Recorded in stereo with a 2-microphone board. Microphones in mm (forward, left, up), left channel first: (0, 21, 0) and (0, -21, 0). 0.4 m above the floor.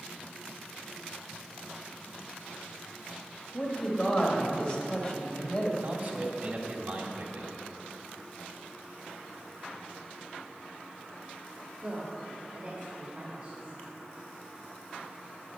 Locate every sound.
3.5 s a man speaking: 20° left (ahead or behind), 2 m
5.8 s a man speaking: 50° right (ahead or behind), 1.8 m
11.8 s a woman speaking: 40° right (ahead or behind), 1.6 m